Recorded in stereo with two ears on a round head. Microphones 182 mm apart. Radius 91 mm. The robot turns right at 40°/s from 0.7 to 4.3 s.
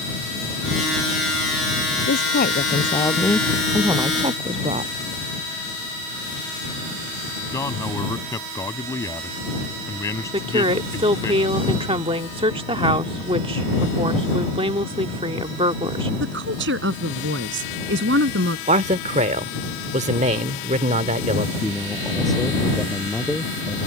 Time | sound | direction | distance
2.1 | a woman speaking | 120° left | ?
7.5 | a man speaking | 15° left (ahead or behind) | ?
10.3 | a woman speaking | 25° right (ahead or behind) | ?
16.2 | a woman speaking | 60° right (ahead or behind) | ?
18.7 | a man speaking | 35° right (ahead or behind) | ?
21.6 | a man speaking | centre (ahead or behind) | ?